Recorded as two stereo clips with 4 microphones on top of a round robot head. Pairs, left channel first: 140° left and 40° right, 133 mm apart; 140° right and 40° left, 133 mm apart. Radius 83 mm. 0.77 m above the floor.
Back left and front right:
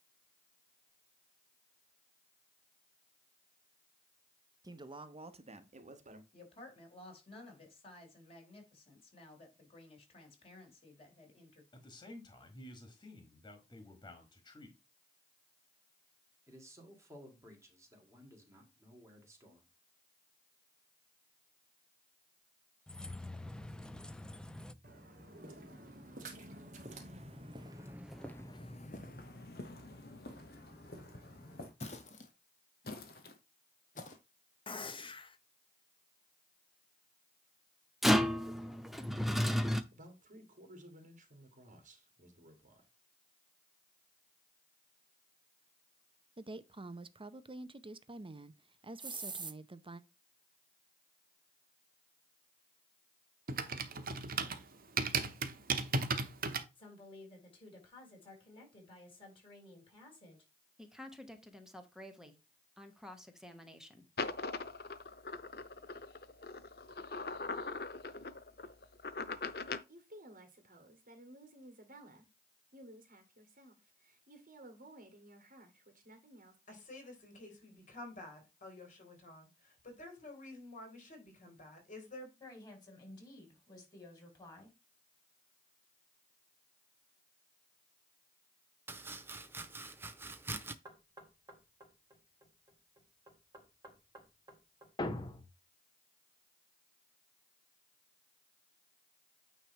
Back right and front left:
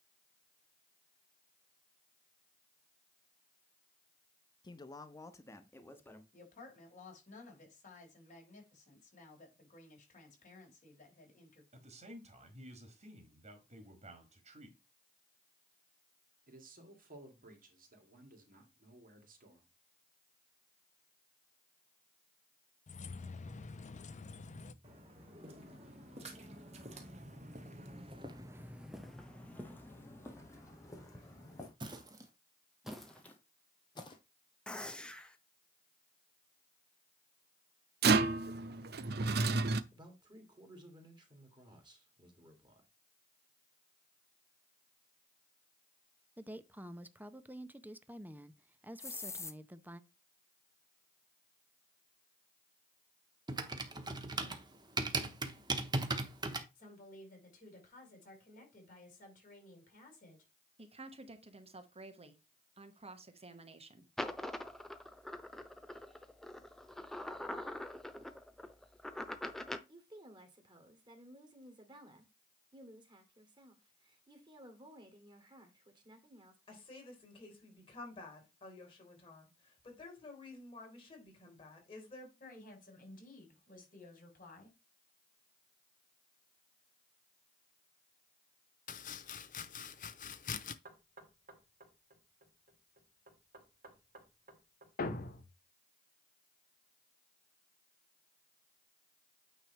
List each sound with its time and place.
4.6 s a woman speaking: 95° right, 0.8 m; by 6.2 s 65° right, 1.4 m
6.3 s a woman speaking: 170° right, 3.5 m
11.7 s a man speaking: 75° left, 1.6 m
16.5 s a man speaking: 30° left, 2.5 m
22.9 s keys jangling: 135° right, 0.7 m
24.8 s footsteps: 10° right, 3 m; by 31.7 s 155° left, 2.5 m
31.8 s footsteps: 95° left, 1.3 m; by 34.2 s 170° left, 1.3 m
34.7 s a gunshot: 140° left, 0.9 m
38.0 s a rattle: 50° left, 0.6 m
39.9 s a man speaking: 15° right, 2.5 m
46.4 s a woman speaking: 30° right, 0.6 m
49.0 s a hiss: 80° right, 0.6 m
53.5 s typing on a keyboard: 20° right, 1.0 m
56.8 s a woman speaking: 165° right, 4.5 m
60.8 s a woman speaking: 45° left, 1.3 m
64.2 s a dropped coin: 135° left, 0.5 m
69.9 s a woman speaking: 15° right, 2 m
76.7 s a woman speaking: 170° left, 3.5 m
82.4 s a woman speaking: 160° right, 4 m
88.9 s chopping: 115° right, 0.5 m
90.8 s knocking: 25° left, 2.5 m
95.0 s a thud: 160° right, 0.9 m